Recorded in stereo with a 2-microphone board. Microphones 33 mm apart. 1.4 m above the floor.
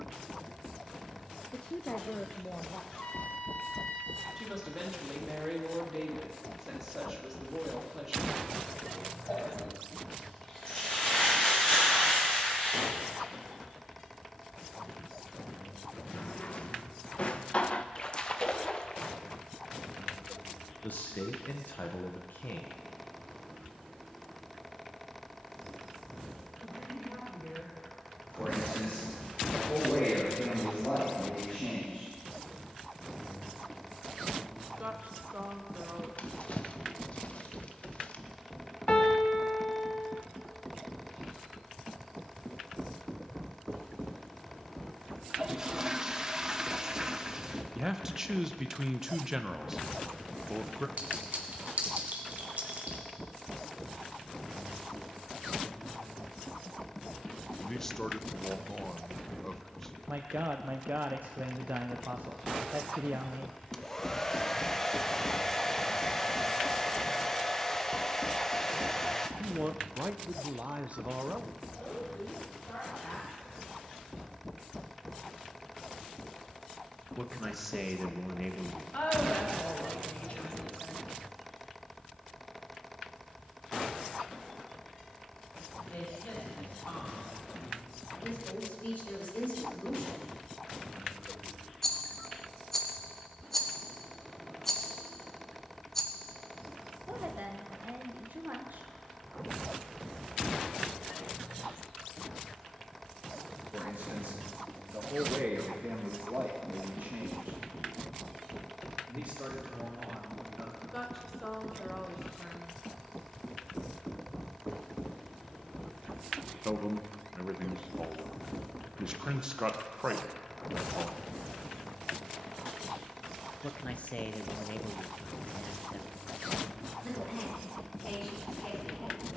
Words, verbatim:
The two diverged more what? She must eventually marry Lord David, since such was the royal pleasure. The state and title of a king. For instance, the whole way of a family's life may be changed. Got strong throat. You have to choose between two generals, both great. They started to walk on the others. My God, my God, exclaimed the dying apostle. Have pity on me. We want bright little lives of our own. What can I say that will enable you? Oh, that's all right, Major Mason. They hit the tongue. His whole speech, there was instant emotion. Go ahead then, and eat your lunch. For instance, the whole way of a family's life may be changed. They started to walk on with nothing. Dutch songs are always charming. Tell them everything's all right. This prince got frightened, that's all. What can I say that will enable you to understand them? Little Anne, aged scarcely eight,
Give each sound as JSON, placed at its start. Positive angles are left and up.
{"t": 1.5, "sound": "a woman speaking", "side_deg": 35, "distance_m": 0.6}
{"t": 2.9, "sound": "a trumpet", "side_deg": 45, "distance_m": 1.0}
{"t": 4.4, "sound": "a woman speaking", "side_deg": -10, "distance_m": 2.0}
{"t": 9.3, "sound": "crumpling", "side_deg": 30, "distance_m": 7.5}
{"t": 16.1, "sound": "a drawer", "side_deg": 40, "distance_m": 0.5}
{"t": 17.9, "sound": "a splash", "side_deg": 30, "distance_m": 0.7}
{"t": 20.8, "sound": "a man speaking", "side_deg": 75, "distance_m": 0.9}
{"t": 26.6, "sound": "a man speaking", "side_deg": 50, "distance_m": 7.0}
{"t": 28.4, "sound": "a man speaking", "side_deg": 15, "distance_m": 6.5}
{"t": 34.8, "sound": "a woman speaking", "side_deg": -50, "distance_m": 0.9}
{"t": 36.2, "sound": "a drawer", "side_deg": 45, "distance_m": 0.8}
{"t": 38.9, "sound": "a piano", "side_deg": 30, "distance_m": 1.3}
{"t": 45.3, "sound": "a toilet flushing", "side_deg": -20, "distance_m": 0.6}
{"t": 47.8, "sound": "a man speaking", "side_deg": -15, "distance_m": 0.8}
{"t": 51.0, "sound": "a clink", "side_deg": -60, "distance_m": 1.4}
{"t": 57.6, "sound": "a man speaking", "side_deg": 15, "distance_m": 0.6}
{"t": 60.1, "sound": "a man speaking", "side_deg": -75, "distance_m": 0.5}
{"t": 63.7, "sound": "a hair dryer", "side_deg": 10, "distance_m": 0.5}
{"t": 69.4, "sound": "a man speaking", "side_deg": -45, "distance_m": 0.6}
{"t": 71.8, "sound": "a woman speaking", "side_deg": 70, "distance_m": 4.0}
{"t": 77.2, "sound": "a man speaking", "side_deg": -5, "distance_m": 1.2}
{"t": 78.9, "sound": "a woman speaking", "side_deg": 50, "distance_m": 2.5}
{"t": 85.9, "sound": "a woman speaking", "side_deg": 75, "distance_m": 3.5}
{"t": 88.1, "sound": "a woman speaking", "side_deg": 85, "distance_m": 4.5}
{"t": 91.8, "sound": "a rattle", "side_deg": 10, "distance_m": 1.1}
{"t": 97.1, "sound": "a woman speaking", "side_deg": -75, "distance_m": 1.4}
{"t": 103.7, "sound": "a man speaking", "side_deg": -80, "distance_m": 2.5}
{"t": 109.1, "sound": "a man speaking", "side_deg": -55, "distance_m": 3.0}
{"t": 110.9, "sound": "a woman speaking", "side_deg": 5, "distance_m": 0.8}
{"t": 116.7, "sound": "a man speaking", "side_deg": -30, "distance_m": 1.0}
{"t": 123.6, "sound": "a man speaking", "side_deg": 45, "distance_m": 0.7}
{"t": 127.0, "sound": "a woman speaking", "side_deg": 15, "distance_m": 4.0}